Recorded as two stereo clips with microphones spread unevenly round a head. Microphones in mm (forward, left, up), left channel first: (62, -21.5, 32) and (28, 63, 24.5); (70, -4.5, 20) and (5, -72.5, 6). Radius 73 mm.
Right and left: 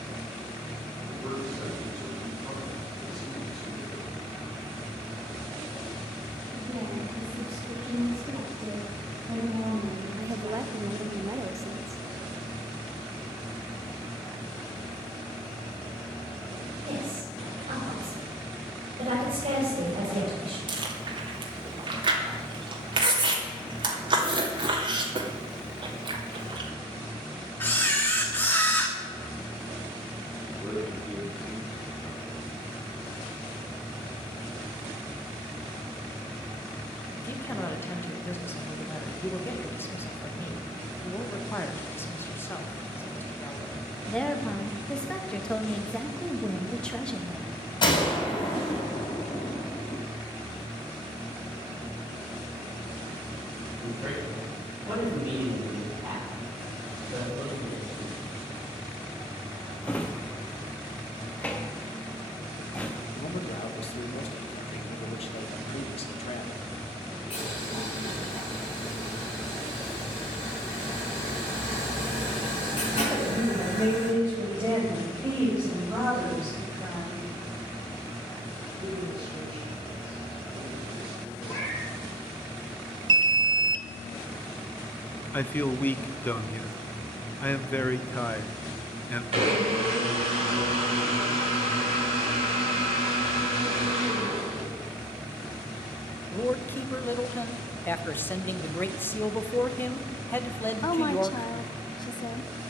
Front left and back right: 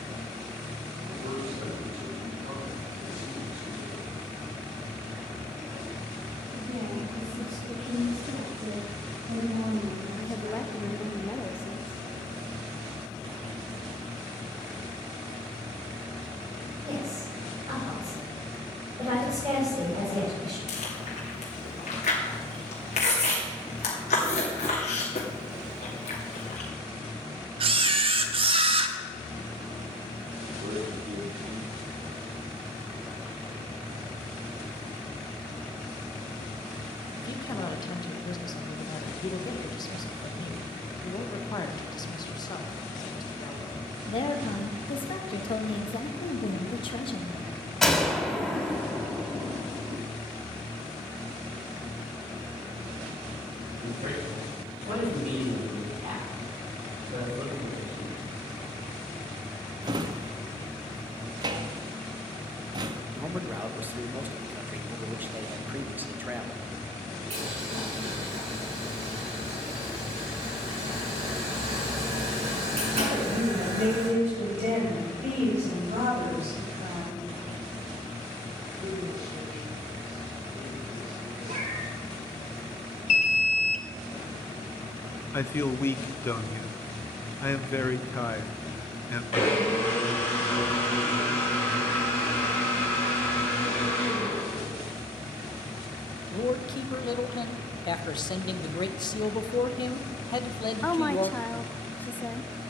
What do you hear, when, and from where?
1.1 s a man speaking: 155° right, 6.5 m
6.5 s a woman speaking: 175° right, 2 m
10.2 s a woman speaking: 120° left, 0.6 m
16.9 s a woman speaking: 160° left, 5.5 m
20.7 s chewing: 85° left, 2.5 m
27.6 s a camera shutter: 135° right, 0.9 m
30.6 s a man speaking: 150° right, 2 m
37.2 s a woman speaking: straight ahead, 1.8 m
44.1 s a woman speaking: 15° left, 2.0 m
47.8 s a gunshot: 35° right, 3 m
53.8 s a man speaking: 170° right, 7.5 m
59.8 s a drawer: 130° right, 0.6 m
63.1 s a man speaking: 65° right, 1.4 m
67.3 s boiling: 125° right, 5.5 m
73.1 s a woman speaking: 170° right, 7.5 m
78.7 s a man speaking: 160° left, 3.5 m
81.5 s a cat meowing: 145° right, 3.5 m
83.1 s an alarm: 75° left, 0.5 m
85.3 s a man speaking: 10° right, 0.6 m
89.3 s a blender: 105° left, 4.5 m
96.3 s a man speaking: straight ahead, 1.0 m
100.8 s a woman speaking: 30° right, 0.7 m